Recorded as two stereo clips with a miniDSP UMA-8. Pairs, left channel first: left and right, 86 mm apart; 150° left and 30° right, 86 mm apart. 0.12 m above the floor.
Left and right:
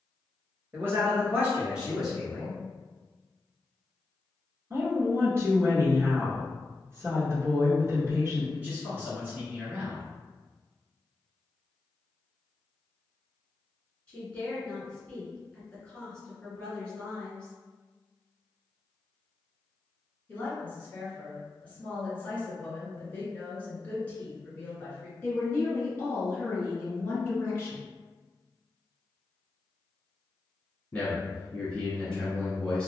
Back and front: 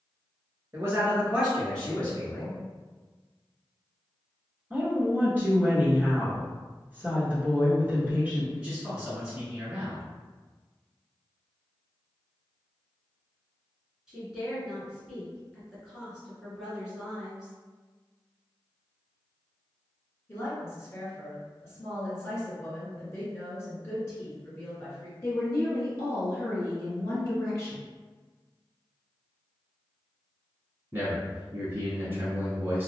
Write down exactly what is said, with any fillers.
It was out of the question as she was feeling. I don't want to anyhow, sighed the boy with impatience. You just want someone sneaking around. She dared not speak at the cost of her brothers' lives. He liked Missus Fairfur, a small, incisive woman with a big nose and good teeth revealed by frequent. They were nearly all hurrying in one direction. Never, he repeated in a trembling voice.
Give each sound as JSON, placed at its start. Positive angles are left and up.
{"t": 0.7, "sound": "a man speaking", "azimuth_deg": -55, "distance_m": 1.2}
{"t": 4.7, "sound": "a woman speaking", "azimuth_deg": -75, "distance_m": 1.3}
{"t": 8.5, "sound": "a man speaking", "azimuth_deg": -80, "distance_m": 1.1}
{"t": 14.1, "sound": "a woman speaking", "azimuth_deg": 50, "distance_m": 1.6}
{"t": 20.3, "sound": "a woman speaking", "azimuth_deg": 140, "distance_m": 1.4}
{"t": 25.2, "sound": "a woman speaking", "azimuth_deg": 135, "distance_m": 1.6}
{"t": 30.9, "sound": "a man speaking", "azimuth_deg": 15, "distance_m": 1.2}